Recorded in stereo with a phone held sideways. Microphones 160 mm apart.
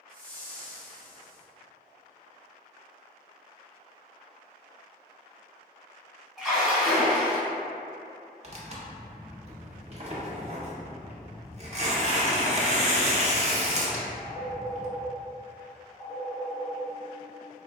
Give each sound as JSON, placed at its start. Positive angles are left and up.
{"t": 0.1, "sound": "a whoosh", "side_deg": 5, "distance_m": 0.9}
{"t": 6.4, "sound": "a splash", "side_deg": 0, "distance_m": 1.4}
{"t": 8.4, "sound": "tearing paper", "side_deg": -40, "distance_m": 0.6}
{"t": 14.2, "sound": "a phone ringing", "side_deg": 30, "distance_m": 1.7}